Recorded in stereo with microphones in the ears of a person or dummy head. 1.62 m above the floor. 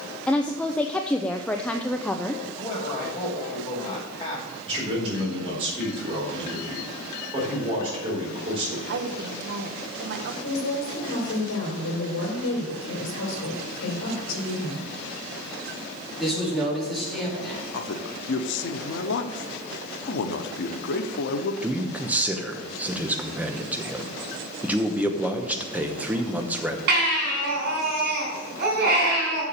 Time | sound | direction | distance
0.3 | a woman speaking | 5° left (ahead or behind) | 0.5 m
2.6 | a man speaking | 20° left (ahead or behind) | 5.5 m
4.7 | a man speaking | 30° right (ahead or behind) | 4.5 m
8.9 | a woman speaking | 60° right (ahead or behind) | 1.2 m
10.4 | a woman speaking | 80° left | 4.5 m
16.2 | a man speaking | centre (ahead or behind) | 4.5 m
17.7 | a man speaking | 60° left (ahead or behind) | 0.9 m
21.6 | a man speaking | 5° right (ahead or behind) | 0.9 m
26.9 | a baby crying | 55° right (ahead or behind) | 4 m